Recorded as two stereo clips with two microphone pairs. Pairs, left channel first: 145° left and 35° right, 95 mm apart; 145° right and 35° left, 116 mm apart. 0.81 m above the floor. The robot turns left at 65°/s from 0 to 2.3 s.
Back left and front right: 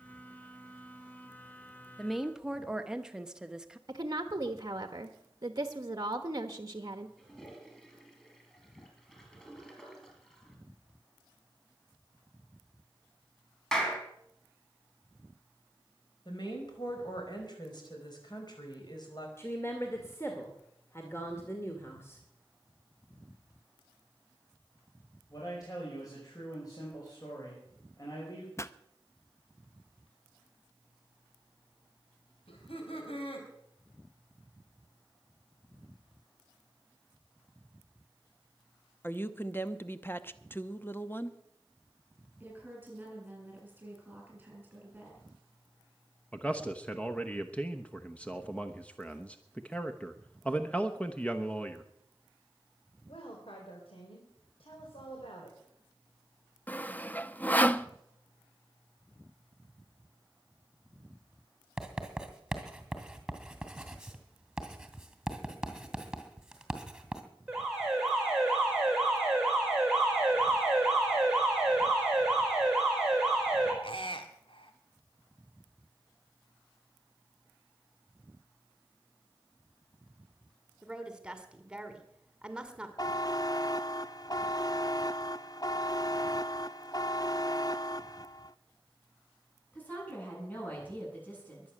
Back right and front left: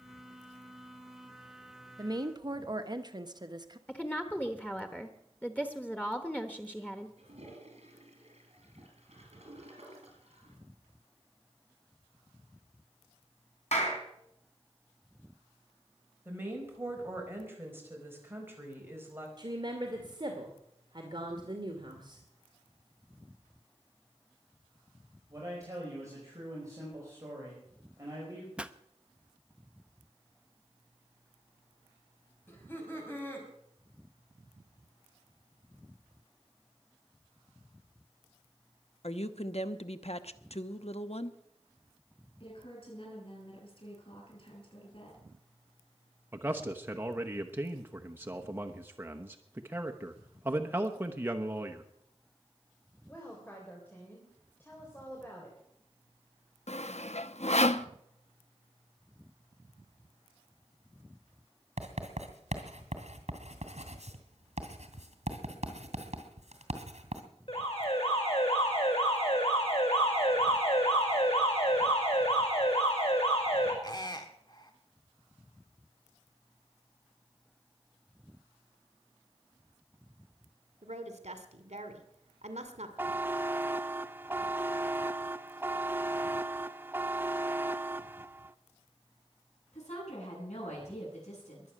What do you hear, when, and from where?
2.0 s a woman speaking: 70° left, 1.2 m; by 3.8 s 45° left, 1.2 m
3.9 s a woman speaking: 70° right, 1.2 m
7.2 s a toilet flushing: 60° left, 4 m
13.7 s a clap: 130° right, 5 m
16.2 s a woman speaking: 105° left, 4.5 m
19.4 s a woman speaking: 85° left, 2 m
25.3 s a man speaking: 100° left, 5 m
28.6 s a pop: 110° left, 0.6 m
32.5 s laughter: 145° left, 4.5 m
39.0 s a woman speaking: 150° right, 0.9 m
42.4 s a woman speaking: 105° right, 7.5 m
46.3 s a man speaking: 85° left, 1.0 m
53.1 s a woman speaking: 145° left, 3.5 m
56.7 s sawing: 145° right, 0.6 m
61.8 s writing: 50° left, 2.5 m
67.5 s an alarm: 115° right, 5.5 m
73.8 s a squeak: 165° left, 1.7 m
80.8 s a woman speaking: 45° left, 2 m
83.0 s a buzzer: 105° left, 0.6 m
89.7 s a woman speaking: 140° right, 9.5 m